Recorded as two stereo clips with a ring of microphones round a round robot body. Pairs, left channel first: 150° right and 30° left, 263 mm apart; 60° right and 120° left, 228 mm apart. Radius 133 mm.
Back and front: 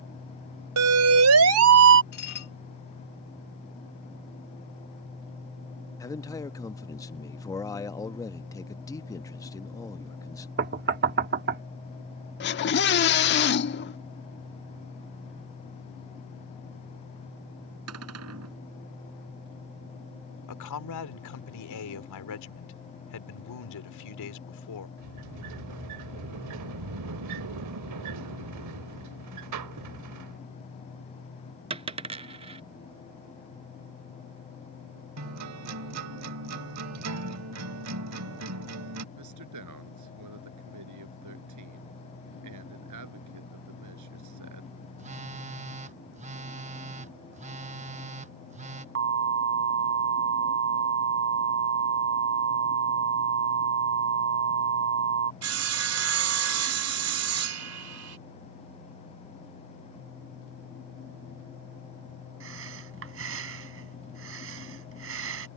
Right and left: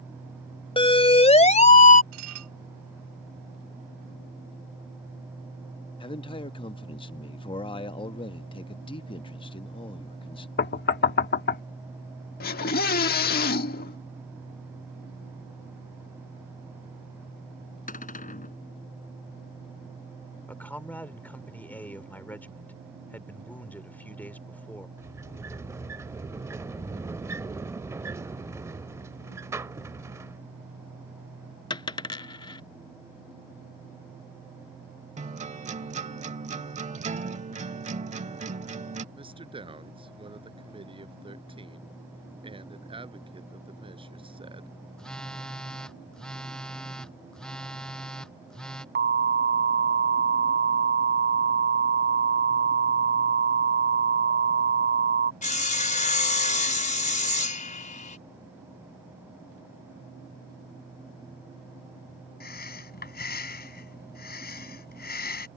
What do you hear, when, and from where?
0.8 s a siren: 5° left; by 2.0 s 10° right
2.1 s dishes clattering: 155° left
6.0 s a man speaking: 90° right
10.6 s knocking: 20° right
12.4 s a scream: 105° right
17.9 s a cupboard door: 5° right
20.5 s a man speaking: 145° right
25.0 s a sliding door: 45° left
31.7 s a dropped coin: 15° right
35.2 s a guitar: 60° left
39.1 s a man speaking: 50° left
45.0 s a phone buzzing: 25° left
49.0 s an alarm: 75° left
55.4 s sawing: 5° right
62.4 s breathing: 15° right